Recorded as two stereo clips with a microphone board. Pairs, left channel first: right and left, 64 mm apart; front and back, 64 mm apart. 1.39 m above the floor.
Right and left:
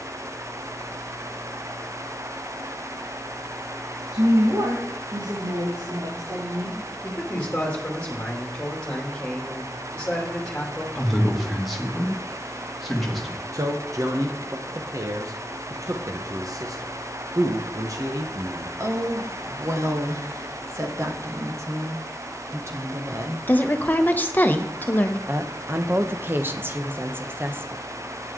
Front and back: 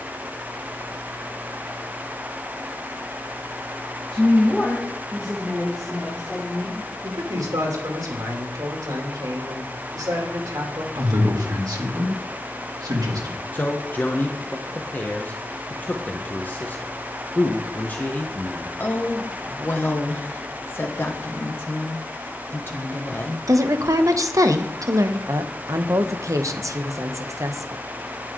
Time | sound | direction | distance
4.1 | a woman speaking | 75° left | 1.1 m
7.0 | a man speaking | 165° right | 2.5 m
10.9 | a man speaking | 175° right | 2 m
13.5 | a man speaking | 60° left | 0.9 m
18.8 | a woman speaking | 55° left | 1.4 m
23.5 | a woman speaking | 150° right | 0.8 m
25.3 | a woman speaking | 145° left | 0.8 m